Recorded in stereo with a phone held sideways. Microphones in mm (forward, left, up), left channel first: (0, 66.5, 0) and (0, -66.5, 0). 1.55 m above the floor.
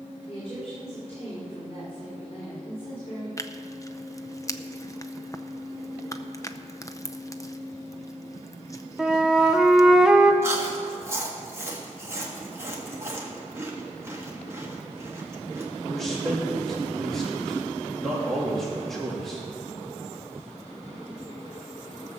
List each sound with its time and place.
0.3 s a woman speaking: 50° left (ahead or behind), 5.5 m
3.4 s tearing paper: 25° left (ahead or behind), 0.5 m
9.0 s a flute: 5° right (ahead or behind), 0.8 m
10.4 s chewing: 20° right (ahead or behind), 1.8 m
15.9 s a man speaking: centre (ahead or behind), 2.5 m